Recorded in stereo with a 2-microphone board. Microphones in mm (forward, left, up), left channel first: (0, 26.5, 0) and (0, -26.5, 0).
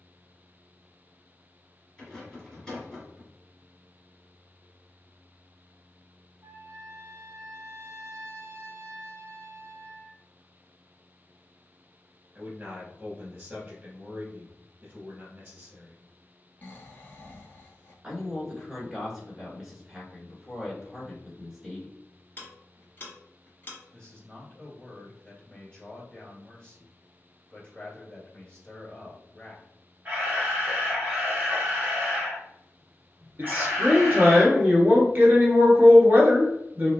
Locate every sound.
2.0 s a rattle: 10° left (ahead or behind), 1.5 m
6.4 s a trumpet: 65° right (ahead or behind), 0.7 m
12.3 s a man speaking: 25° right (ahead or behind), 1.1 m
16.6 s snoring: 40° left (ahead or behind), 0.8 m
18.0 s a man speaking: 10° right (ahead or behind), 1.3 m
22.4 s ticking: 40° left (ahead or behind), 1.3 m
23.9 s a man speaking: 15° left (ahead or behind), 1.5 m
30.1 s a camera shutter: 30° right (ahead or behind), 1.4 m
33.4 s a woman speaking: 40° right (ahead or behind), 1.4 m